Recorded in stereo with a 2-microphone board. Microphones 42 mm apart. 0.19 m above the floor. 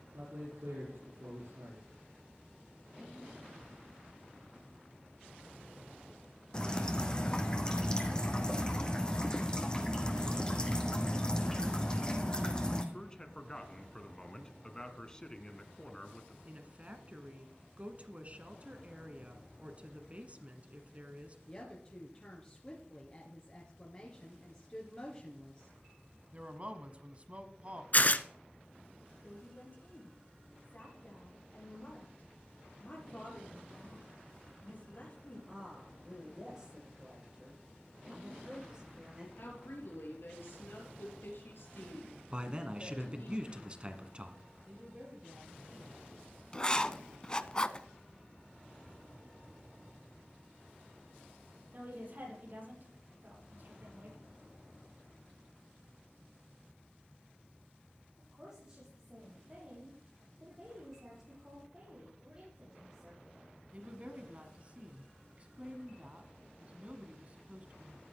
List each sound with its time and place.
0.1 s a man speaking: 75° right (ahead or behind), 6.5 m
6.5 s dripping: 20° left (ahead or behind), 1.7 m
12.9 s a man speaking: 20° left (ahead or behind), 1.5 m
16.4 s a woman speaking: 35° right (ahead or behind), 1.8 m
21.5 s a woman speaking: 30° left (ahead or behind), 2.5 m
26.3 s a man speaking: 35° right (ahead or behind), 1.3 m
27.9 s tearing paper: 40° left (ahead or behind), 0.7 m
29.2 s a woman speaking: 40° left (ahead or behind), 5.5 m
35.5 s a woman speaking: 20° right (ahead or behind), 8.5 m
39.4 s a woman speaking: 70° left (ahead or behind), 4 m
42.3 s a man speaking: 25° right (ahead or behind), 1.7 m
44.7 s a woman speaking: 35° right (ahead or behind), 3.5 m
46.5 s writing: 20° left (ahead or behind), 0.6 m
51.7 s a woman speaking: 50° right (ahead or behind), 6.5 m
58.2 s a woman speaking: 25° right (ahead or behind), 6 m
63.7 s a woman speaking: 35° right (ahead or behind), 1.4 m